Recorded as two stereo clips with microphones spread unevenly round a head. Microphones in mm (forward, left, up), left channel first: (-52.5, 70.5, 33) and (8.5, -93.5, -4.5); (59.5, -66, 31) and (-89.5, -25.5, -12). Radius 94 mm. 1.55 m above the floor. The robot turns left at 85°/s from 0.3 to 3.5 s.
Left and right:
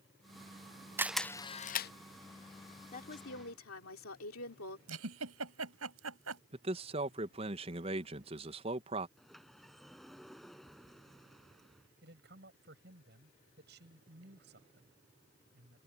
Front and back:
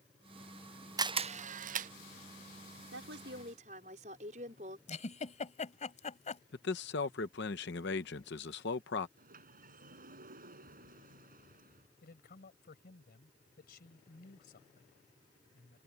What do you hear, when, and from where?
1.0 s a camera shutter: 140° right; by 1.9 s 140° left
2.9 s a woman speaking: 160° left; by 4.8 s 110° left
4.9 s a giggle: 55° right
6.5 s a man speaking: 10° right
9.2 s a sliding door: 165° right
12.0 s a man speaking: 30° right